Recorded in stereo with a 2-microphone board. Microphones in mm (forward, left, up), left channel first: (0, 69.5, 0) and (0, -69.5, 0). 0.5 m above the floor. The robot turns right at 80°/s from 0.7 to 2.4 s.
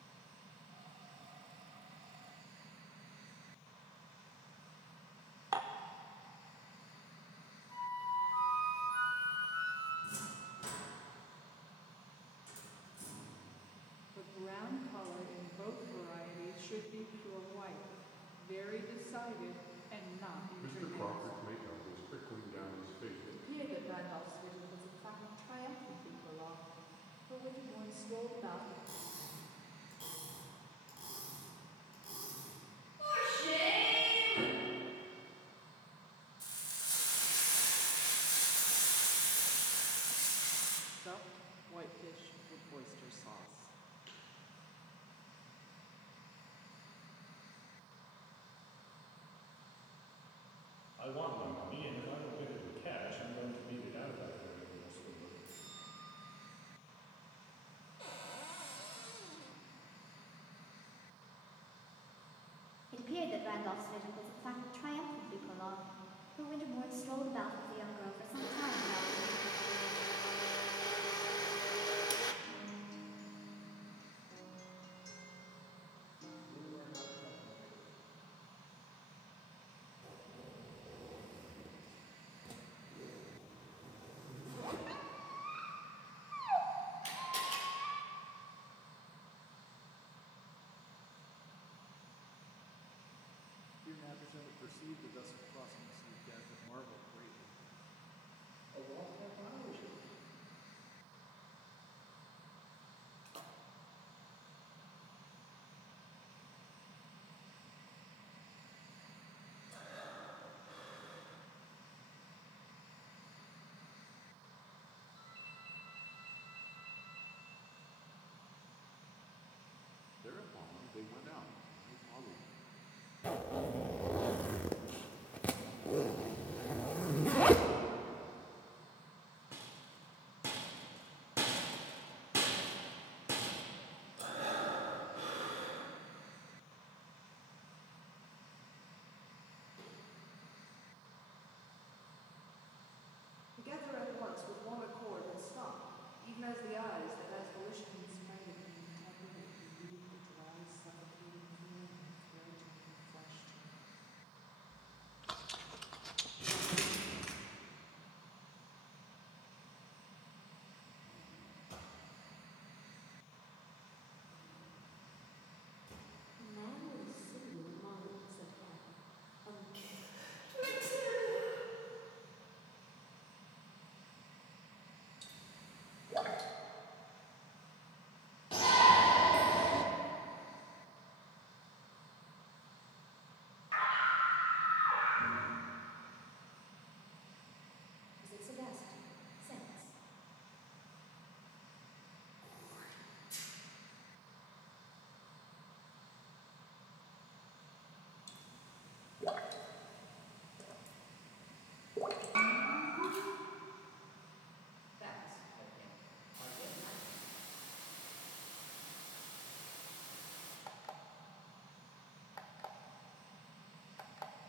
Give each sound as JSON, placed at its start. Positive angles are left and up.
{"t": 5.5, "sound": "dishes clattering", "side_deg": -25, "distance_m": 0.5}
{"t": 7.7, "sound": "a flute", "side_deg": 30, "distance_m": 3.0}
{"t": 10.0, "sound": "a cupboard door", "side_deg": 70, "distance_m": 3.0}
{"t": 14.2, "sound": "a woman speaking", "side_deg": 10, "distance_m": 1.0}
{"t": 20.6, "sound": "a man speaking", "side_deg": 15, "distance_m": 1.3}
{"t": 23.3, "sound": "a woman speaking", "side_deg": -30, "distance_m": 1.5}
{"t": 28.9, "sound": "cutlery clinking", "side_deg": -40, "distance_m": 2.5}
{"t": 33.0, "sound": "a shout", "side_deg": 70, "distance_m": 4.0}
{"t": 34.4, "sound": "a piano", "side_deg": -20, "distance_m": 1.3}
{"t": 36.4, "sound": "frying", "side_deg": 30, "distance_m": 1.7}
{"t": 40.9, "sound": "a woman speaking", "side_deg": -5, "distance_m": 0.6}
{"t": 44.1, "sound": "tapping", "side_deg": 65, "distance_m": 4.0}
{"t": 51.0, "sound": "a man speaking", "side_deg": 65, "distance_m": 2.5}
{"t": 55.5, "sound": "a bell", "side_deg": 75, "distance_m": 3.5}
{"t": 58.0, "sound": "a cupboard door", "side_deg": 40, "distance_m": 0.7}
{"t": 62.9, "sound": "a woman speaking", "side_deg": 5, "distance_m": 1.2}
{"t": 68.3, "sound": "a blender", "side_deg": 30, "distance_m": 0.6}
{"t": 72.4, "sound": "a guitar", "side_deg": 25, "distance_m": 1.3}
{"t": 76.5, "sound": "a man speaking", "side_deg": 25, "distance_m": 2.0}
{"t": 80.0, "sound": "a zipper", "side_deg": -35, "distance_m": 1.3}
{"t": 84.9, "sound": "a squeak", "side_deg": 5, "distance_m": 0.9}
{"t": 87.0, "sound": "a camera shutter", "side_deg": -50, "distance_m": 3.0}
{"t": 93.8, "sound": "a man speaking", "side_deg": 20, "distance_m": 0.7}
{"t": 98.7, "sound": "a man speaking", "side_deg": -55, "distance_m": 2.5}
{"t": 103.2, "sound": "a splash", "side_deg": -55, "distance_m": 0.8}
{"t": 109.7, "sound": "breathing", "side_deg": 5, "distance_m": 1.0}
{"t": 115.2, "sound": "a ringtone", "side_deg": -35, "distance_m": 3.0}
{"t": 120.2, "sound": "a man speaking", "side_deg": 5, "distance_m": 0.8}
{"t": 123.2, "sound": "a zipper", "side_deg": 10, "distance_m": 0.5}
{"t": 129.5, "sound": "a rattle", "side_deg": -20, "distance_m": 1.1}
{"t": 134.2, "sound": "breathing", "side_deg": -55, "distance_m": 0.9}
{"t": 139.8, "sound": "a snare drum", "side_deg": 25, "distance_m": 3.5}
{"t": 143.6, "sound": "a woman speaking", "side_deg": -25, "distance_m": 1.4}
{"t": 147.9, "sound": "a woman speaking", "side_deg": -30, "distance_m": 1.5}
{"t": 154.7, "sound": "chewing", "side_deg": 5, "distance_m": 0.5}
{"t": 156.4, "sound": "crumpling", "side_deg": 5, "distance_m": 1.5}
{"t": 161.0, "sound": "a drawer", "side_deg": 60, "distance_m": 2.5}
{"t": 166.4, "sound": "a woman speaking", "side_deg": 30, "distance_m": 1.7}
{"t": 169.7, "sound": "a sneeze", "side_deg": -55, "distance_m": 1.8}
{"t": 175.2, "sound": "a pop", "side_deg": -5, "distance_m": 2.5}
{"t": 178.5, "sound": "a shout", "side_deg": 40, "distance_m": 1.2}
{"t": 183.7, "sound": "a scream", "side_deg": 40, "distance_m": 1.6}
{"t": 188.2, "sound": "a woman speaking", "side_deg": -35, "distance_m": 2.0}
{"t": 192.4, "sound": "throat clearing", "side_deg": 25, "distance_m": 1.6}
{"t": 198.3, "sound": "a pop", "side_deg": 20, "distance_m": 0.8}
{"t": 202.3, "sound": "a bell", "side_deg": -45, "distance_m": 2.5}
{"t": 205.0, "sound": "a man speaking", "side_deg": 60, "distance_m": 2.0}
{"t": 206.3, "sound": "a hiss", "side_deg": -35, "distance_m": 4.5}
{"t": 210.7, "sound": "an alarm clock", "side_deg": 25, "distance_m": 0.7}